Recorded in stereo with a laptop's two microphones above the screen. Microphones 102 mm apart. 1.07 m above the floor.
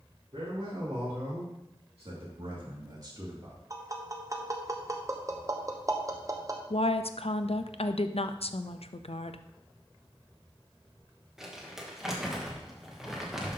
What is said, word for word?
Farewell, Waldo, said the brethren that stood about. Wyatt's conduct I did not so much regard.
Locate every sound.
0.3 s a man speaking: 65° right (ahead or behind), 3.5 m; by 3.6 s 25° right (ahead or behind), 2.5 m
3.7 s tapping: 35° right (ahead or behind), 0.7 m
6.7 s a woman speaking: 75° left (ahead or behind), 0.6 m
11.4 s crumpling: 5° right (ahead or behind), 1.2 m